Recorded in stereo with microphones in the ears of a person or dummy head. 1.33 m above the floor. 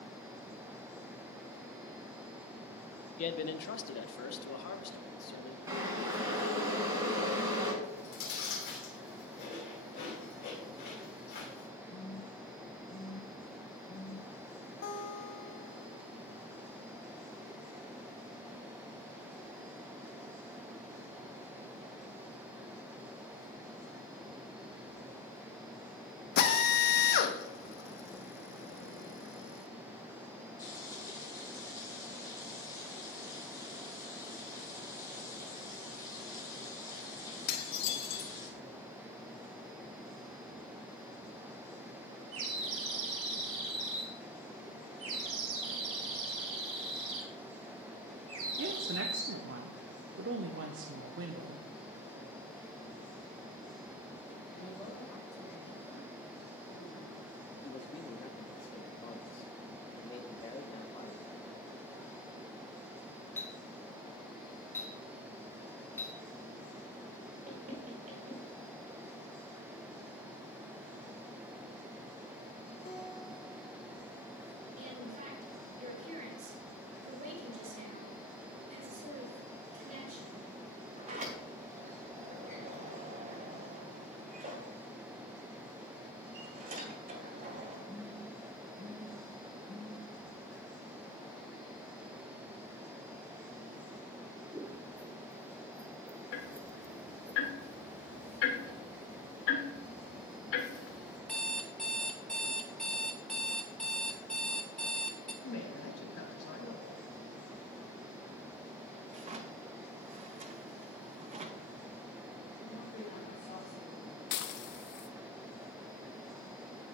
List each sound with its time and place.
3.2 s a man speaking: 40° left (ahead or behind), 0.8 m; by 5.6 s 80° left, 1.6 m
5.7 s boiling: 15° right (ahead or behind), 2.5 m
7.8 s chewing: 55° left (ahead or behind), 4 m
11.9 s a phone buzzing: 35° left (ahead or behind), 1.3 m
14.8 s a guitar: 65° left (ahead or behind), 1.9 m
26.4 s a drill: 55° left (ahead or behind), 1.1 m
30.6 s frying: 20° left (ahead or behind), 4 m
37.5 s dishes clattering: 60° left (ahead or behind), 1.6 m
42.3 s a bird: 65° right (ahead or behind), 2 m
48.6 s a woman speaking: 60° right (ahead or behind), 0.8 m
54.5 s a woman speaking: 5° left (ahead or behind), 6 m
57.6 s a man speaking: 25° left (ahead or behind), 0.8 m
63.4 s a clink: 15° left (ahead or behind), 1.0 m
67.5 s knocking: 40° right (ahead or behind), 4.5 m
72.8 s a guitar: 35° left (ahead or behind), 2.5 m
74.8 s a woman speaking: 40° right (ahead or behind), 3.5 m
81.0 s a sliding door: 40° right (ahead or behind), 2 m
87.9 s a phone buzzing: 10° left (ahead or behind), 1.3 m
94.5 s scissors: 10° right (ahead or behind), 0.9 m
96.3 s ticking: 70° left (ahead or behind), 1.9 m
101.3 s an alarm clock: 10° left (ahead or behind), 0.8 m
105.4 s a woman speaking: 80° left, 3 m
109.1 s a drawer: 30° right (ahead or behind), 0.8 m
112.6 s a woman speaking: 40° left (ahead or behind), 2.5 m
114.3 s dishes clattering: 55° left (ahead or behind), 1.0 m